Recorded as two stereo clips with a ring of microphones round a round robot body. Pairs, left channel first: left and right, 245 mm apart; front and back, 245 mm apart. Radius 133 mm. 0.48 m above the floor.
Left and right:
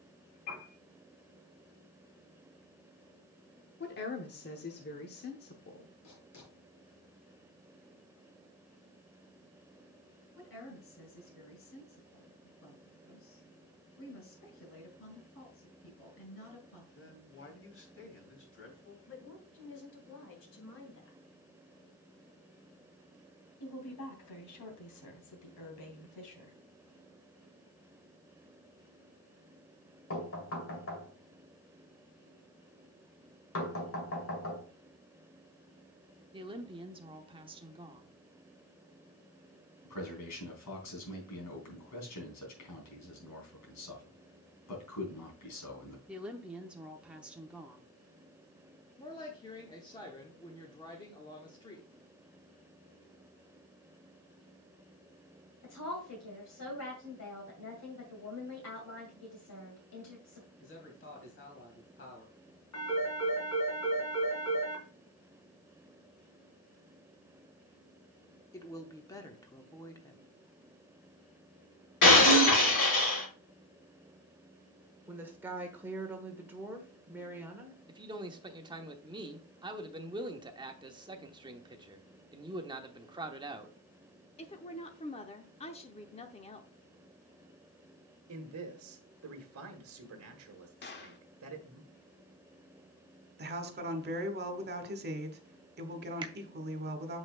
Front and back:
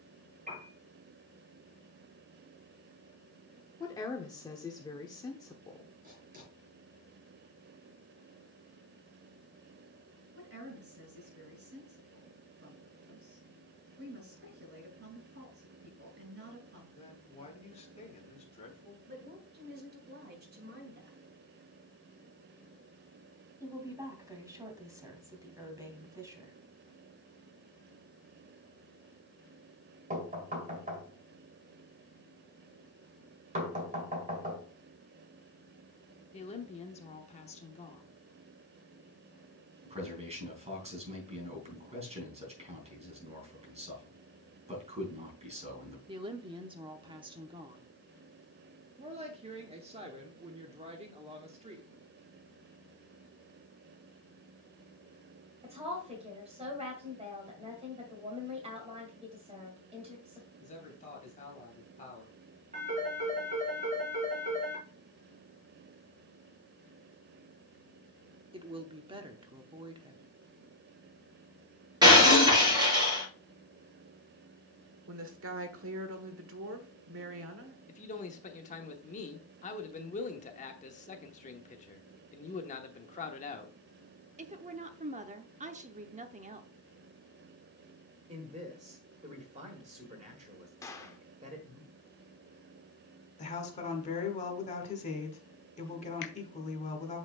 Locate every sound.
0.5 s a piano: 120° left, 5.5 m
3.8 s a woman speaking: 70° left, 1.1 m
6.0 s writing: 125° left, 4.5 m
10.3 s a woman speaking: 135° left, 5.5 m
16.9 s a man speaking: 60° left, 3.5 m
19.1 s a woman speaking: 135° left, 3 m
23.6 s a woman speaking: 105° left, 2.5 m
30.1 s knocking: 125° left, 2 m
36.3 s a woman speaking: 40° right, 1.0 m
39.9 s a man speaking: 115° left, 3.5 m
46.1 s a woman speaking: 170° right, 0.7 m
49.0 s a woman speaking: 145° left, 1.1 m
55.6 s a woman speaking: 115° left, 2.5 m
60.6 s a man speaking: 60° left, 3 m
62.7 s a phone ringing: 120° left, 3.5 m
68.5 s a woman speaking: 150° left, 0.9 m
72.0 s breaking glass: 105° left, 5.5 m
75.1 s a woman speaking: 170° right, 1.3 m
77.9 s a man speaking: 35° right, 1.0 m
84.4 s a woman speaking: 140° left, 0.8 m
88.3 s a man speaking: 115° right, 1.5 m
90.8 s a gunshot: 75° left, 1.2 m
93.4 s a woman speaking: 55° right, 1.5 m
96.2 s a finger snap: 25° right, 1.0 m